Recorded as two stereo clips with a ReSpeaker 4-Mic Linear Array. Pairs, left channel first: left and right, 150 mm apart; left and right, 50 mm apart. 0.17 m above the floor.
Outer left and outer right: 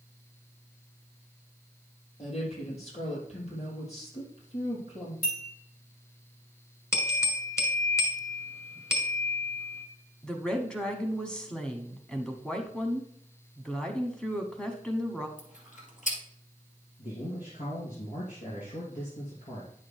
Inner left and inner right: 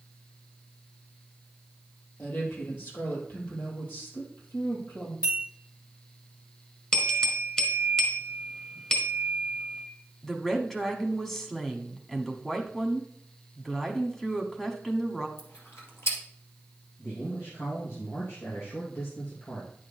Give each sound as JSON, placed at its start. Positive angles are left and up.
{"t": 2.2, "sound": "a woman speaking", "side_deg": 50, "distance_m": 4.0}
{"t": 5.2, "sound": "a bell", "side_deg": 70, "distance_m": 3.5}
{"t": 6.9, "sound": "a bell", "side_deg": 20, "distance_m": 1.6}
{"t": 10.2, "sound": "a woman speaking", "side_deg": 5, "distance_m": 1.0}
{"t": 15.4, "sound": "chewing", "side_deg": 65, "distance_m": 1.9}
{"t": 17.0, "sound": "a man speaking", "side_deg": 65, "distance_m": 2.5}